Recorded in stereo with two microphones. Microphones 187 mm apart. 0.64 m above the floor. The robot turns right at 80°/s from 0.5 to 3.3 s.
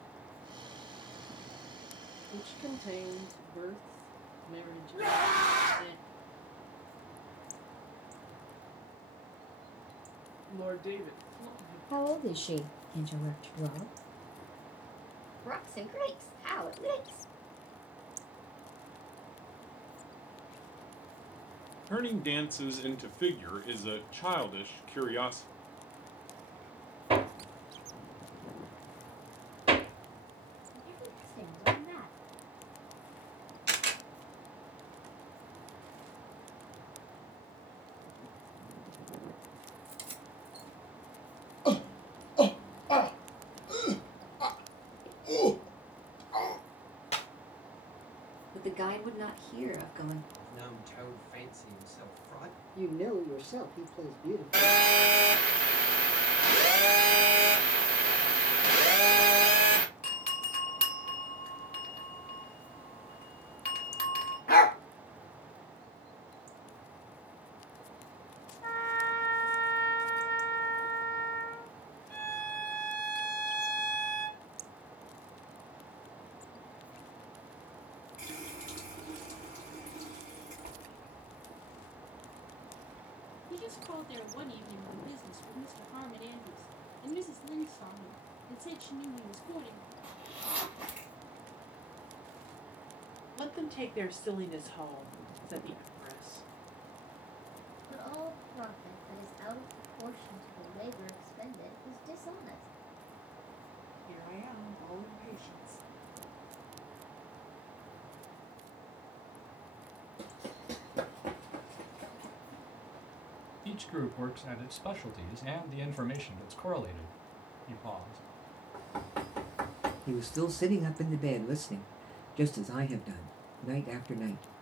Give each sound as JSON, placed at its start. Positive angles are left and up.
{"t": 2.3, "sound": "a woman speaking", "azimuth_deg": 165, "distance_m": 0.6}
{"t": 5.0, "sound": "a scream", "side_deg": -45, "distance_m": 2.0}
{"t": 10.5, "sound": "a woman speaking", "side_deg": -20, "distance_m": 1.4}
{"t": 11.9, "sound": "a woman speaking", "side_deg": 30, "distance_m": 0.7}
{"t": 15.4, "sound": "a woman speaking", "side_deg": 5, "distance_m": 0.9}
{"t": 21.9, "sound": "a man speaking", "side_deg": 10, "distance_m": 0.6}
{"t": 27.1, "sound": "hammering", "side_deg": -30, "distance_m": 0.6}
{"t": 30.7, "sound": "a woman speaking", "side_deg": -10, "distance_m": 1.3}
{"t": 33.7, "sound": "a camera shutter", "side_deg": -65, "distance_m": 0.8}
{"t": 39.9, "sound": "keys jangling", "side_deg": -30, "distance_m": 0.8}
{"t": 41.6, "sound": "a shout", "side_deg": 25, "distance_m": 0.7}
{"t": 47.1, "sound": "a clap", "side_deg": 35, "distance_m": 0.6}
{"t": 48.5, "sound": "a woman speaking", "side_deg": -40, "distance_m": 1.8}
{"t": 50.3, "sound": "a man speaking", "side_deg": 15, "distance_m": 2.0}
{"t": 52.8, "sound": "a man speaking", "side_deg": -35, "distance_m": 1.7}
{"t": 54.5, "sound": "a phone buzzing", "side_deg": -50, "distance_m": 1.8}
{"t": 60.0, "sound": "a doorbell", "side_deg": 30, "distance_m": 1.0}
{"t": 64.5, "sound": "a dog barking", "side_deg": 55, "distance_m": 0.5}
{"t": 68.6, "sound": "a trumpet", "side_deg": 15, "distance_m": 0.8}
{"t": 72.1, "sound": "a violin", "side_deg": -80, "distance_m": 1.9}
{"t": 78.2, "sound": "a running tap", "side_deg": -45, "distance_m": 3.0}
{"t": 83.5, "sound": "a woman speaking", "side_deg": 30, "distance_m": 1.4}
{"t": 90.0, "sound": "a zipper", "side_deg": 30, "distance_m": 2.0}
{"t": 93.4, "sound": "a woman speaking", "side_deg": -10, "distance_m": 1.3}
{"t": 97.9, "sound": "a woman speaking", "side_deg": -15, "distance_m": 1.3}
{"t": 104.1, "sound": "a woman speaking", "side_deg": -45, "distance_m": 1.4}
{"t": 110.2, "sound": "running footsteps", "side_deg": -30, "distance_m": 0.9}
{"t": 113.7, "sound": "a man speaking", "side_deg": 0, "distance_m": 0.9}
{"t": 118.7, "sound": "knocking", "side_deg": 5, "distance_m": 1.7}
{"t": 120.1, "sound": "a man speaking", "side_deg": 0, "distance_m": 0.6}